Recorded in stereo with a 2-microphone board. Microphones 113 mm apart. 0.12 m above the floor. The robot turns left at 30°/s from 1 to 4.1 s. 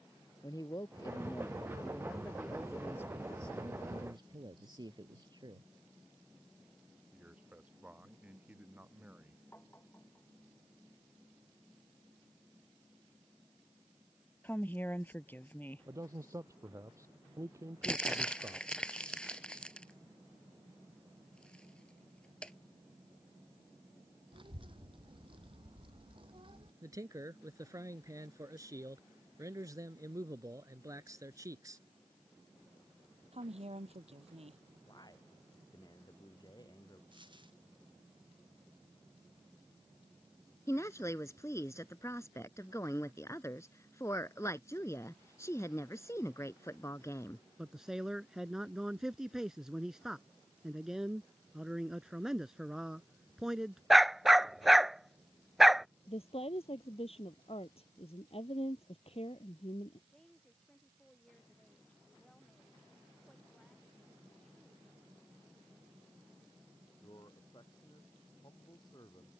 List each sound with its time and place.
0.4 s a man speaking: 40° left; by 5.7 s 50° right
7.1 s a man speaking: 10° right (ahead or behind)
9.5 s tapping: 20° left (ahead or behind)
14.4 s a woman speaking: 15° left (ahead or behind)
15.9 s a man speaking: 30° right (ahead or behind)
17.8 s crumpling: 10° left (ahead or behind)
24.3 s a child speaking: 50° right (ahead or behind)
26.8 s a man speaking: 30° right (ahead or behind)
33.3 s a woman speaking: 70° right (ahead or behind)
34.9 s a man speaking: 35° left (ahead or behind)
37.1 s a dropped coin: 45° right (ahead or behind)
40.7 s a woman speaking: 25° left (ahead or behind)
47.6 s a man speaking: 5° right (ahead or behind)
53.9 s a dog barking: centre (ahead or behind)
56.1 s a woman speaking: 65° left (ahead or behind)
60.1 s a woman speaking: 5° left (ahead or behind)
67.0 s a man speaking: 40° left (ahead or behind)